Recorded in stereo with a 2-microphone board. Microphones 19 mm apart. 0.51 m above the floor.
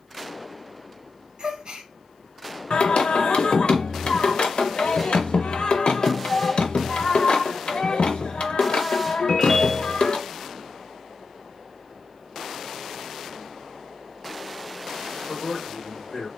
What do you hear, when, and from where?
1.4 s a gasp: 55° right (ahead or behind), 1.0 m
2.7 s singing: 70° left (ahead or behind), 0.5 m
9.2 s a ringtone: 20° left (ahead or behind), 1.7 m
15.3 s a man speaking: 40° left (ahead or behind), 1.6 m